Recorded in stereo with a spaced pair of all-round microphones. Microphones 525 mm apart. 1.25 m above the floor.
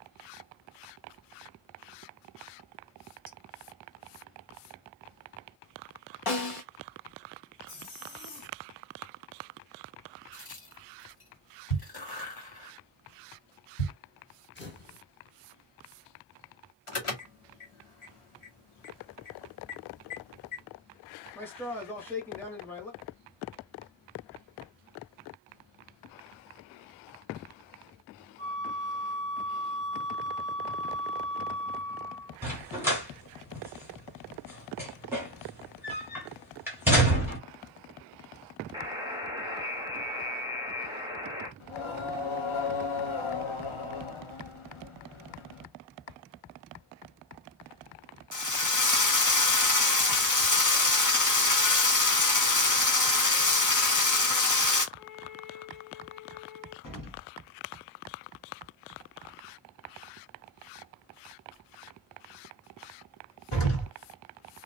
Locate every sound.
3.3 s a clink: 65° left (ahead or behind), 1.2 m
6.3 s a snare drum: 70° left (ahead or behind), 1.0 m
7.7 s a zipper: 60° left (ahead or behind), 1.6 m
10.3 s a crack: 45° left (ahead or behind), 1.0 m
11.7 s a thud: 55° left (ahead or behind), 1.7 m
14.6 s a camera shutter: 20° left (ahead or behind), 0.9 m
16.9 s an alarm: 70° left (ahead or behind), 1.0 m
21.4 s a man speaking: 5° left (ahead or behind), 0.8 m
28.4 s a flute: 5° right (ahead or behind), 1.4 m
32.4 s a dog barking: 5° right (ahead or behind), 1.3 m
38.7 s a buzzer: 5° right (ahead or behind), 0.7 m
41.6 s singing: 65° left (ahead or behind), 0.7 m
48.3 s a drill: 35° left (ahead or behind), 0.7 m
55.0 s a flute: 55° left (ahead or behind), 1.7 m
56.8 s an explosion: 35° left (ahead or behind), 1.0 m
63.5 s an explosion: 70° left (ahead or behind), 1.4 m